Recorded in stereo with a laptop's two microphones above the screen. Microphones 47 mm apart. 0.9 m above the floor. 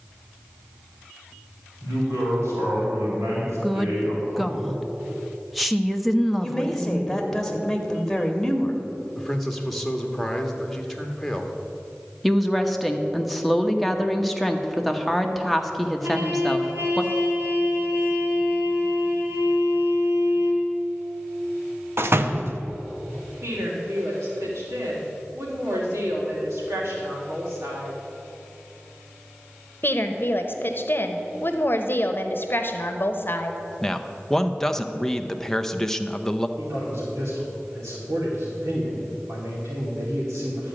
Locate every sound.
1.8 s a woman speaking: 80° right, 3.5 m
3.6 s a woman speaking: centre (ahead or behind), 0.9 m
6.4 s a woman speaking: 5° left (ahead or behind), 1.8 m
9.2 s a man speaking: 5° left (ahead or behind), 1.6 m
12.2 s a woman speaking: centre (ahead or behind), 1.1 m
16.0 s a trumpet: 65° right (ahead or behind), 3.5 m
22.0 s a door slam: 55° right (ahead or behind), 0.6 m
23.4 s a woman speaking: 75° right (ahead or behind), 3.5 m
29.8 s a woman speaking: 50° left (ahead or behind), 1.0 m
33.8 s a man speaking: 10° left (ahead or behind), 0.5 m
36.6 s a man speaking: 70° right (ahead or behind), 2.5 m